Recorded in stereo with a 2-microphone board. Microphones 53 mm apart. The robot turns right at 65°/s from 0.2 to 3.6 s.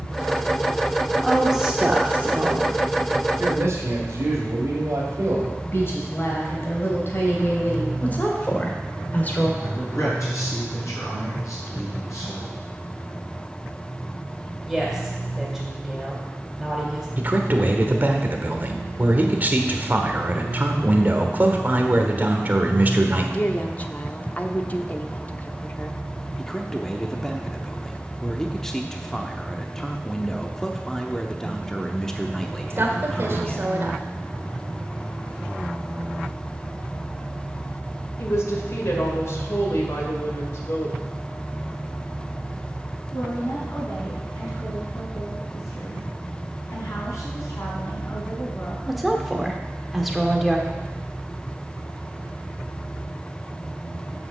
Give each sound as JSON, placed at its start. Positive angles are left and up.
{"t": 1.2, "sound": "a woman speaking", "azimuth_deg": 180, "distance_m": 0.9}
{"t": 3.4, "sound": "a man speaking", "side_deg": -50, "distance_m": 1.8}
{"t": 5.6, "sound": "a woman speaking", "side_deg": 45, "distance_m": 3.5}
{"t": 8.0, "sound": "a woman speaking", "side_deg": 30, "distance_m": 2.0}
{"t": 9.6, "sound": "a man speaking", "side_deg": 65, "distance_m": 4.5}
{"t": 14.7, "sound": "a woman speaking", "side_deg": 0, "distance_m": 2.5}
{"t": 17.2, "sound": "a man speaking", "side_deg": -35, "distance_m": 1.2}
{"t": 23.3, "sound": "a woman speaking", "side_deg": 30, "distance_m": 0.7}
{"t": 26.4, "sound": "a man speaking", "side_deg": 10, "distance_m": 0.6}
{"t": 32.7, "sound": "a woman speaking", "side_deg": -50, "distance_m": 1.6}
{"t": 38.2, "sound": "a woman speaking", "side_deg": 55, "distance_m": 2.0}
{"t": 43.1, "sound": "a woman speaking", "side_deg": 65, "distance_m": 4.5}
{"t": 48.9, "sound": "a woman speaking", "side_deg": 0, "distance_m": 1.4}